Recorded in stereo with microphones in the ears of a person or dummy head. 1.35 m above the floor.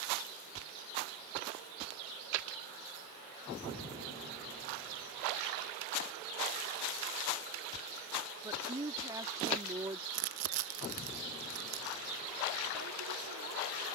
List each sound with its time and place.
8.4 s a woman speaking: 20° right (ahead or behind)
10.1 s crumpling: 75° right (ahead or behind)